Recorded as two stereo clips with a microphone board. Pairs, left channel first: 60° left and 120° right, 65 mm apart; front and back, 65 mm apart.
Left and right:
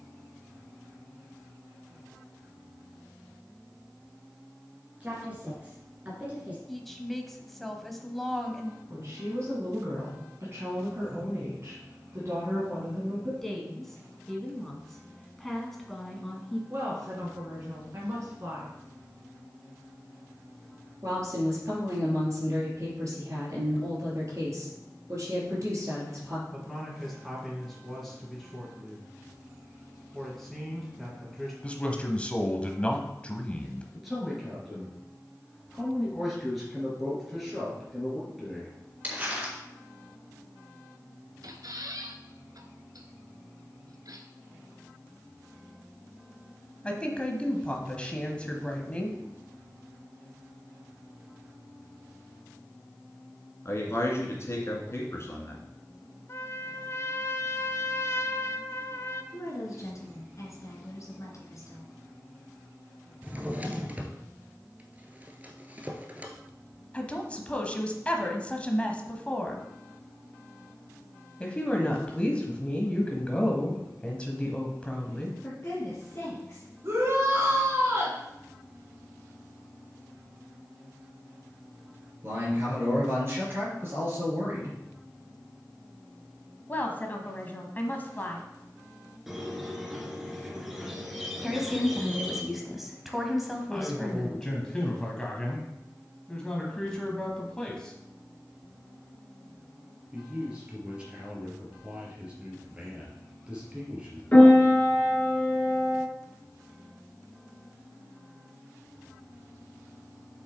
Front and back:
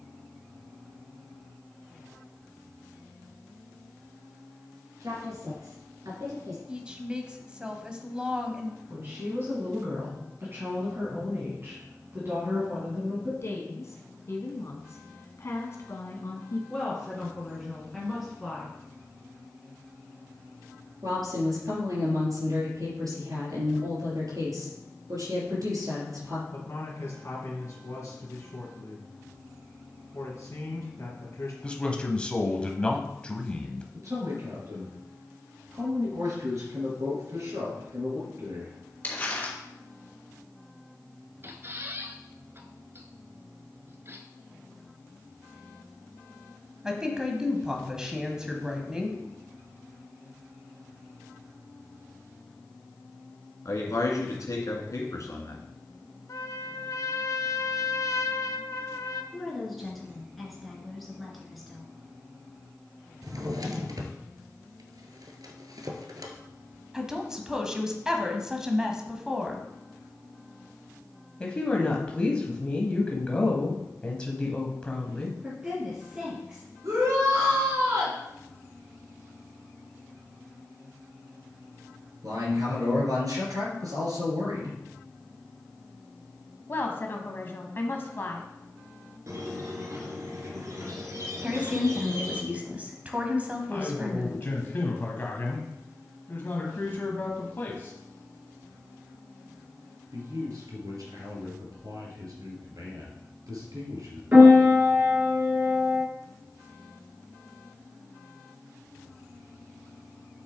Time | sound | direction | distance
5.0 | a woman speaking | 175° left | 2.5 m
6.7 | a woman speaking | 145° left | 1.0 m
8.9 | a woman speaking | 150° right | 2 m
13.4 | a woman speaking | 25° right | 1.9 m
16.7 | a woman speaking | 90° right | 2 m
21.0 | a woman speaking | 160° right | 4 m
26.5 | a man speaking | 40° right | 1.8 m
31.6 | a man speaking | 35° left | 1.0 m
33.9 | a man speaking | 150° left | 3.5 m
39.0 | crumpling | 60° right | 3 m
41.4 | a squeak | 130° right | 0.9 m
46.8 | a woman speaking | 110° left | 1.3 m
53.6 | a man speaking | 20° left | 2 m
56.3 | a trumpet | 20° left | 0.7 m
59.3 | a woman speaking | 90° left | 2.5 m
63.2 | a drawer | 175° left | 1.1 m
66.9 | a woman speaking | 110° left | 1.1 m
71.4 | a woman speaking | 30° left | 1.1 m
75.4 | a woman speaking | 120° left | 2.5 m
76.8 | a shout | 160° right | 2.5 m
82.2 | a man speaking | 170° right | 3.5 m
86.7 | a woman speaking | 20° left | 1.2 m
89.3 | a squeak | 150° left | 1.9 m
91.4 | a woman speaking | 155° left | 1.2 m
93.7 | a man speaking | 10° right | 1.3 m
100.1 | a man speaking | 165° left | 3.5 m
104.3 | a piano | 125° left | 3 m